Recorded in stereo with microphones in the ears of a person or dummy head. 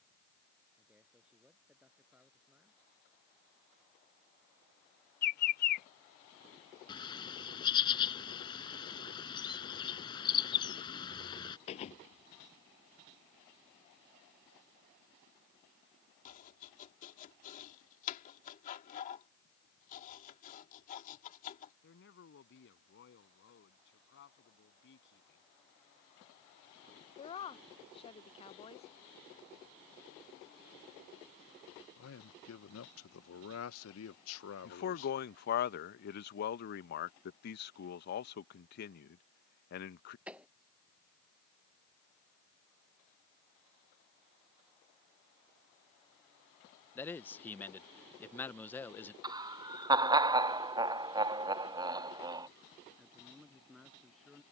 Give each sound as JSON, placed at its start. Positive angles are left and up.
{"t": 0.8, "sound": "a man speaking", "side_deg": -5}
{"t": 5.2, "sound": "a bird", "side_deg": 55}
{"t": 6.9, "sound": "a bird", "side_deg": 25}
{"t": 11.7, "sound": "a thud", "side_deg": 40}
{"t": 16.2, "sound": "chopping", "side_deg": 45}
{"t": 21.8, "sound": "a man speaking", "side_deg": 65}
{"t": 27.2, "sound": "a woman speaking", "side_deg": 30}
{"t": 32.0, "sound": "a man speaking", "side_deg": 80}
{"t": 34.6, "sound": "a man speaking", "side_deg": 55}
{"t": 40.3, "sound": "a thud", "side_deg": -5}
{"t": 47.0, "sound": "a man speaking", "side_deg": 10}
{"t": 49.2, "sound": "laughter", "side_deg": -20}
{"t": 53.0, "sound": "a man speaking", "side_deg": 0}